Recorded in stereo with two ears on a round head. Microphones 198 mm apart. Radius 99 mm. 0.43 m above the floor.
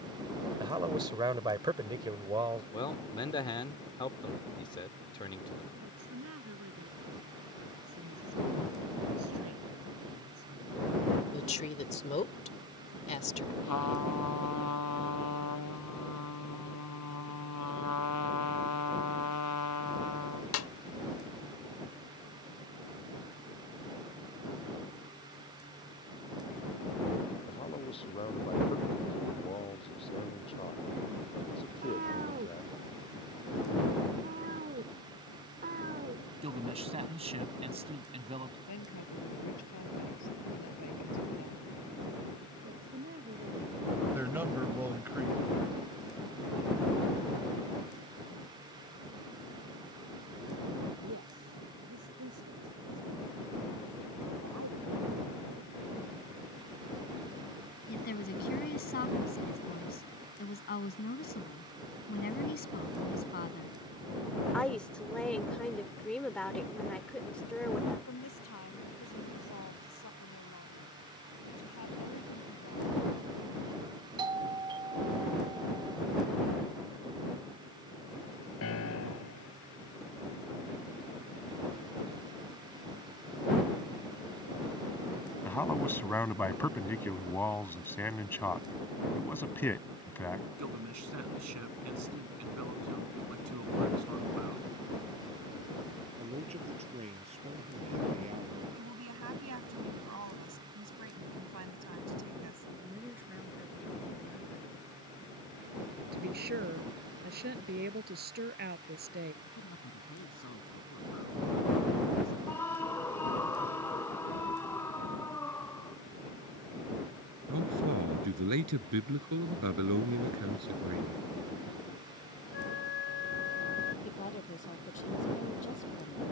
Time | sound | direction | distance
0.6 | a man speaking | 20° right (ahead or behind) | ?
2.7 | a man speaking | 20° left (ahead or behind) | ?
5.8 | a woman speaking | 70° right (ahead or behind) | ?
11.3 | a woman speaking | 30° left (ahead or behind) | ?
13.6 | a trumpet | 85° left | ?
20.5 | a snare drum | 65° left (ahead or behind) | ?
27.5 | a man speaking | 25° left (ahead or behind) | ?
31.7 | a cat meowing | 35° right (ahead or behind) | ?
36.4 | a man speaking | 25° right (ahead or behind) | ?
38.7 | a woman speaking | 85° left | ?
42.6 | a woman speaking | 40° right (ahead or behind) | ?
44.1 | a man speaking | 10° right (ahead or behind) | ?
51.0 | a man speaking | 65° right (ahead or behind) | ?
57.9 | a woman speaking | 45° left (ahead or behind) | ?
64.5 | a woman speaking | 5° left (ahead or behind) | ?
68.1 | a woman speaking | 65° left (ahead or behind) | ?
74.2 | a doorbell | 20° right (ahead or behind) | ?
78.6 | a piano | 65° left (ahead or behind) | ?
85.5 | a man speaking | 10° left (ahead or behind) | ?
90.6 | a man speaking | 75° right (ahead or behind) | ?
96.2 | a man speaking | 30° right (ahead or behind) | ?
98.7 | a woman speaking | 75° right (ahead or behind) | ?
102.8 | a woman speaking | 10° right (ahead or behind) | ?
106.1 | a woman speaking | 45° right (ahead or behind) | ?
109.4 | a man speaking | 65° left (ahead or behind) | ?
112.5 | a scream | 10° left (ahead or behind) | ?
117.5 | a man speaking | 80° right | ?
122.5 | a flute | 55° left (ahead or behind) | ?
124.0 | a woman speaking | 35° left (ahead or behind) | ?